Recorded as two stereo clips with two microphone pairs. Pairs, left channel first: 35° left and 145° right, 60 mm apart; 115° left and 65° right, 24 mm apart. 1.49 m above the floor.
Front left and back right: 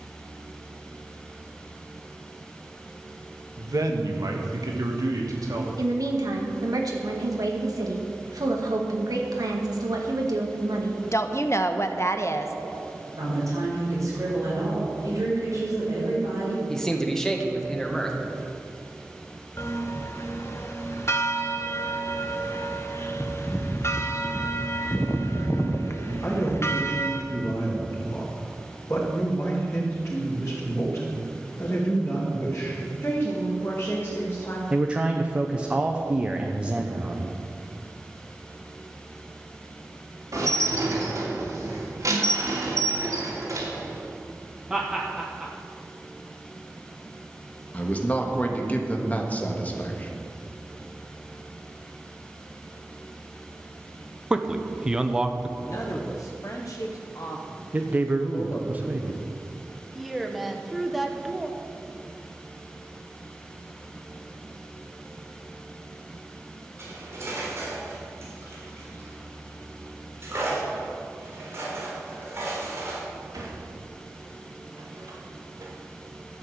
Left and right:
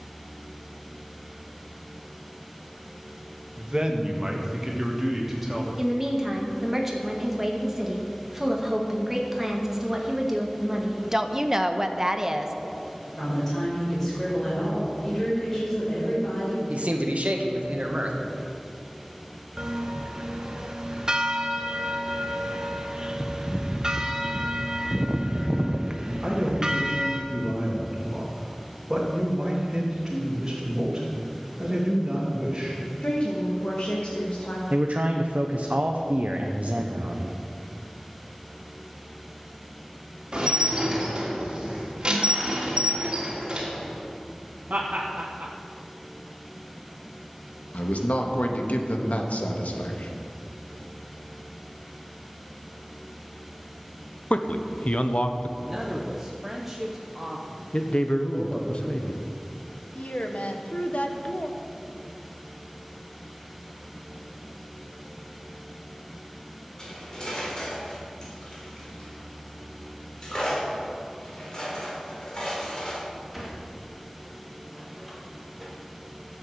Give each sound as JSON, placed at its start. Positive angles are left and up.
{"t": 3.6, "sound": "a man speaking", "azimuth_deg": -120, "distance_m": 1.4}
{"t": 5.8, "sound": "a woman speaking", "azimuth_deg": -145, "distance_m": 2.0}
{"t": 11.1, "sound": "a woman speaking", "azimuth_deg": 0, "distance_m": 0.9}
{"t": 13.2, "sound": "a woman speaking", "azimuth_deg": -175, "distance_m": 6.0}
{"t": 16.7, "sound": "a man speaking", "azimuth_deg": -45, "distance_m": 1.7}
{"t": 19.6, "sound": "a bell", "azimuth_deg": -5, "distance_m": 0.9}
{"t": 26.2, "sound": "a man speaking", "azimuth_deg": -5, "distance_m": 2.5}
{"t": 33.0, "sound": "a woman speaking", "azimuth_deg": 85, "distance_m": 2.0}
{"t": 34.7, "sound": "a man speaking", "azimuth_deg": -75, "distance_m": 0.8}
{"t": 40.3, "sound": "dishes clattering", "azimuth_deg": -120, "distance_m": 2.5}
{"t": 44.7, "sound": "laughter", "azimuth_deg": -60, "distance_m": 1.4}
{"t": 47.7, "sound": "a man speaking", "azimuth_deg": 100, "distance_m": 1.6}
{"t": 54.3, "sound": "a man speaking", "azimuth_deg": 140, "distance_m": 0.9}
{"t": 55.6, "sound": "a man speaking", "azimuth_deg": 15, "distance_m": 1.0}
{"t": 57.7, "sound": "a man speaking", "azimuth_deg": 155, "distance_m": 1.0}
{"t": 60.0, "sound": "a woman speaking", "azimuth_deg": 130, "distance_m": 1.3}
{"t": 66.8, "sound": "cutlery clinking", "azimuth_deg": 175, "distance_m": 3.5}
{"t": 73.3, "sound": "a sliding door", "azimuth_deg": -155, "distance_m": 2.5}